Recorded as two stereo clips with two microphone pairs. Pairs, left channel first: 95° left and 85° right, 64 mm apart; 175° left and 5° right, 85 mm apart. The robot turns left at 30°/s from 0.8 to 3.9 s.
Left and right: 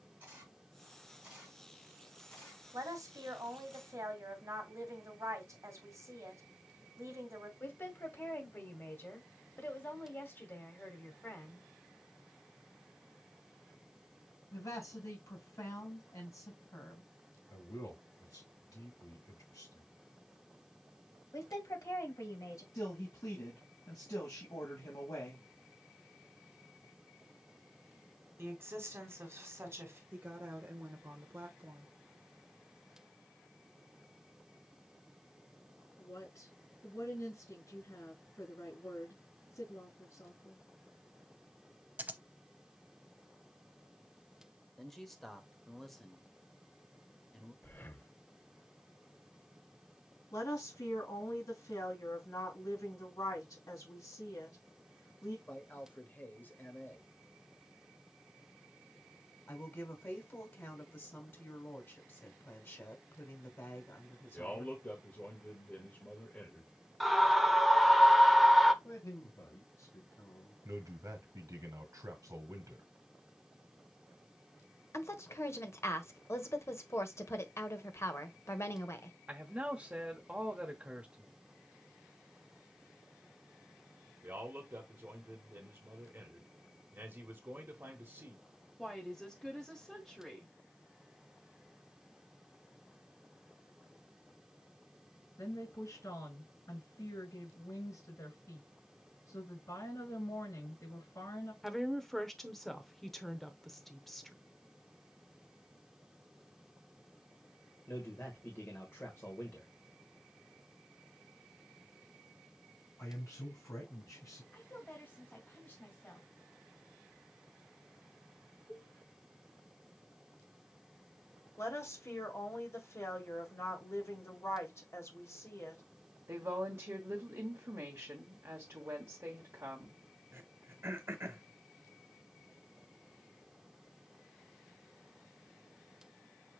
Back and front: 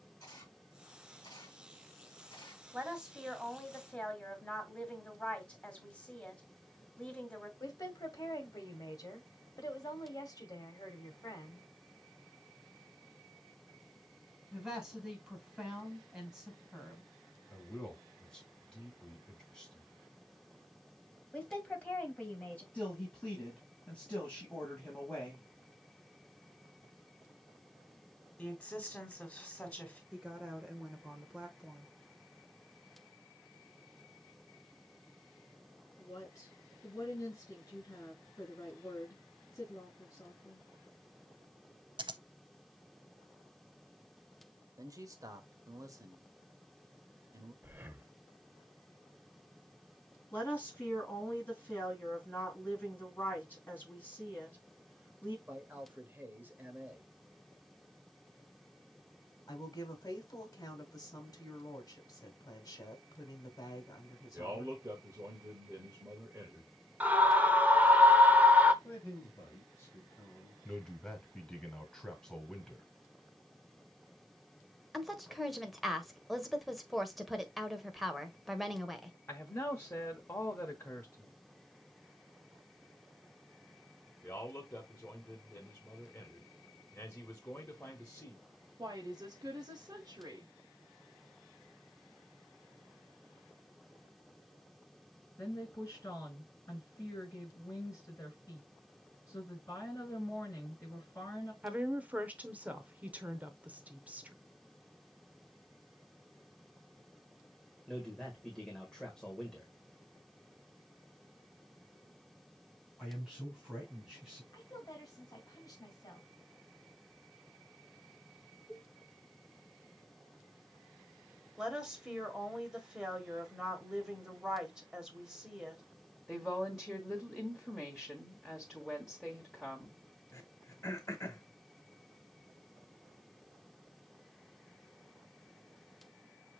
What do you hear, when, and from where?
0.2 s a camera shutter: 145° right, 3.5 m; by 2.6 s 160° left, 3.5 m
2.7 s a woman speaking: 75° right, 1.8 m; by 7.5 s 110° right, 1.8 m
7.6 s a woman speaking: 145° left, 1.8 m
14.5 s a man speaking: 80° left, 2.5 m
17.5 s a man speaking: 100° left, 4.5 m
21.3 s a woman speaking: 105° left, 2.5 m
22.7 s a man speaking: 100° left, 2 m
28.4 s a woman speaking: 115° right, 2 m
30.1 s a woman speaking: 80° right, 0.9 m
36.0 s a woman speaking: 120° left, 4.5 m
42.0 s scissors: 20° right, 0.7 m
44.8 s a man speaking: 10° left, 1.1 m
47.6 s breathing: 55° left, 0.7 m
50.3 s a woman speaking: 110° left, 3 m
55.5 s a man speaking: 55° left, 1.3 m
59.5 s a woman speaking: 135° left, 2 m
64.3 s a man speaking: 45° left, 1.2 m
67.0 s a scream: 10° left, 0.8 m
68.8 s a man speaking: 120° left, 2 m
70.7 s a man speaking: 105° right, 1.9 m
74.9 s a woman speaking: 85° left, 1.2 m
79.3 s a man speaking: 145° right, 1.1 m
84.2 s a man speaking: 125° right, 1.3 m
88.8 s a woman speaking: 10° left, 1.3 m
95.4 s a woman speaking: 125° left, 5 m
101.6 s a woman speaking: 20° left, 0.8 m
107.9 s a man speaking: 100° left, 1.6 m
113.0 s a man speaking: 80° left, 2.5 m
114.5 s a woman speaking: 150° left, 2 m
118.7 s a cowbell: 110° left, 2.5 m
121.6 s a woman speaking: 75° left, 1.8 m
126.3 s a woman speaking: 95° right, 1.5 m
130.3 s throat clearing: 130° right, 1.2 m